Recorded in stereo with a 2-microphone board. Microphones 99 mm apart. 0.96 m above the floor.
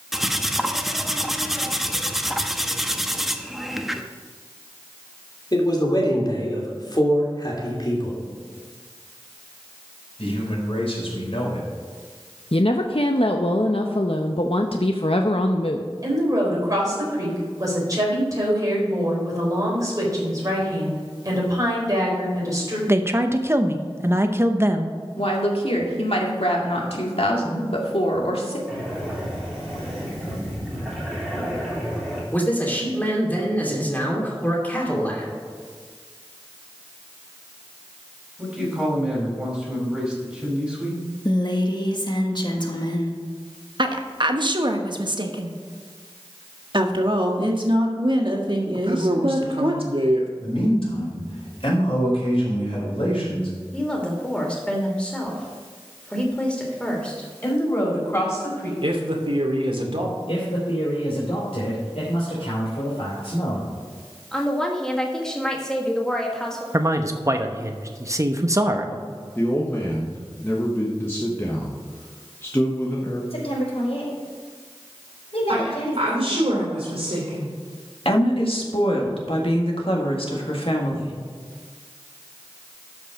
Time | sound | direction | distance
0.1 | cutlery clinking | 5° right (ahead or behind) | 0.7 m
5.5 | a man speaking | 45° left (ahead or behind) | 2.5 m
10.2 | a man speaking | 70° left (ahead or behind) | 4 m
12.5 | a woman speaking | 70° left (ahead or behind) | 0.6 m
16.0 | a woman speaking | 35° right (ahead or behind) | 4 m
22.9 | a woman speaking | 25° right (ahead or behind) | 0.8 m
25.2 | a woman speaking | 80° left | 2 m
28.7 | breathing | 5° right (ahead or behind) | 3 m
32.3 | a man speaking | 15° left (ahead or behind) | 2.5 m
38.4 | a man speaking | 10° right (ahead or behind) | 4.5 m
41.2 | a woman speaking | 50° left (ahead or behind) | 1.6 m
43.8 | a woman speaking | 50° right (ahead or behind) | 1.1 m
46.7 | a woman speaking | 55° right (ahead or behind) | 1.7 m
48.7 | a man speaking | 65° right (ahead or behind) | 1.7 m
50.4 | a man speaking | 65° left (ahead or behind) | 5 m
53.7 | a woman speaking | 10° left (ahead or behind) | 2.5 m
57.4 | a woman speaking | 30° left (ahead or behind) | 4.5 m
58.8 | a man speaking | 60° right (ahead or behind) | 2 m
60.3 | a man speaking | 70° left (ahead or behind) | 2.5 m
64.3 | a woman speaking | 5° left (ahead or behind) | 1.5 m
66.7 | a man speaking | 30° right (ahead or behind) | 0.9 m
69.3 | a man speaking | 25° left (ahead or behind) | 1.3 m
73.3 | a woman speaking | 75° left (ahead or behind) | 4.5 m
75.5 | a woman speaking | 75° right (ahead or behind) | 3 m
78.0 | a woman speaking | 65° left (ahead or behind) | 1.8 m